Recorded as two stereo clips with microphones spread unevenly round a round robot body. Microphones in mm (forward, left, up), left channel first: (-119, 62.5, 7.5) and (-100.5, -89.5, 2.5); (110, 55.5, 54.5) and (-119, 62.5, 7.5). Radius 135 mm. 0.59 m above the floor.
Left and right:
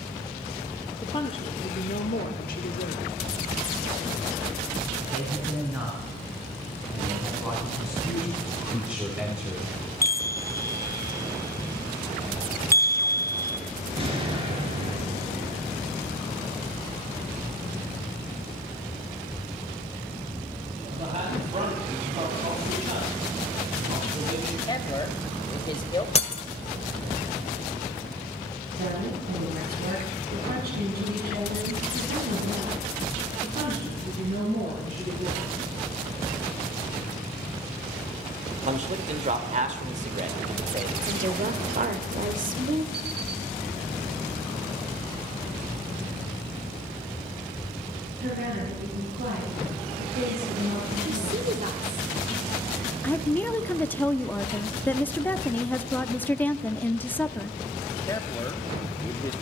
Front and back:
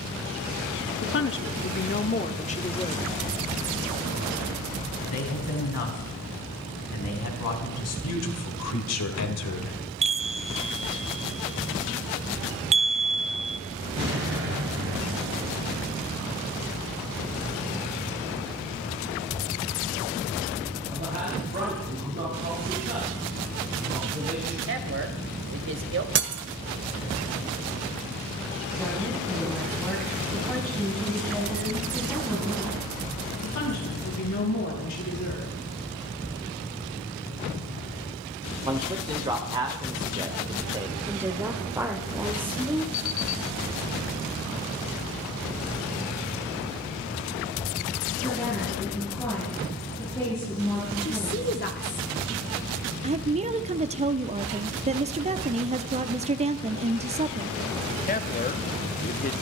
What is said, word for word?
The punishment will be no more than she deserves. They have done enough, and they have brought this beautiful creature entering. Templar with his guilt. Punishment then drop ash from the subject. It's a rough bark, very smooth. Ravenna is quiet. The face is more peaceful. He sees us. I've merely come to tell you, Arthur, that Mister Bethany has brought Mister Danthon in to supper. Templar, with his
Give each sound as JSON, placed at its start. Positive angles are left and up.
{"t": 1.0, "sound": "a woman speaking", "azimuth_deg": 25, "distance_m": 1.3}
{"t": 5.0, "sound": "a man speaking", "azimuth_deg": 5, "distance_m": 5.0}
{"t": 8.0, "sound": "a man speaking", "azimuth_deg": 0, "distance_m": 3.0}
{"t": 10.0, "sound": "a chime", "azimuth_deg": 160, "distance_m": 0.6}
{"t": 14.0, "sound": "an explosion", "azimuth_deg": -130, "distance_m": 5.5}
{"t": 20.8, "sound": "a man speaking", "azimuth_deg": -125, "distance_m": 4.0}
{"t": 24.7, "sound": "a man speaking", "azimuth_deg": 155, "distance_m": 2.5}
{"t": 26.1, "sound": "breaking glass", "azimuth_deg": 145, "distance_m": 1.4}
{"t": 28.8, "sound": "a woman speaking", "azimuth_deg": -90, "distance_m": 5.5}
{"t": 33.4, "sound": "a woman speaking", "azimuth_deg": -20, "distance_m": 9.5}
{"t": 38.6, "sound": "a man speaking", "azimuth_deg": -115, "distance_m": 2.0}
{"t": 41.1, "sound": "a woman speaking", "azimuth_deg": -105, "distance_m": 1.8}
{"t": 42.9, "sound": "an alarm clock", "azimuth_deg": -35, "distance_m": 1.5}
{"t": 48.2, "sound": "a woman speaking", "azimuth_deg": -80, "distance_m": 7.0}
{"t": 51.0, "sound": "a woman speaking", "azimuth_deg": -55, "distance_m": 1.4}
{"t": 53.0, "sound": "a woman speaking", "azimuth_deg": 170, "distance_m": 1.0}
{"t": 58.1, "sound": "a man speaking", "azimuth_deg": 40, "distance_m": 0.9}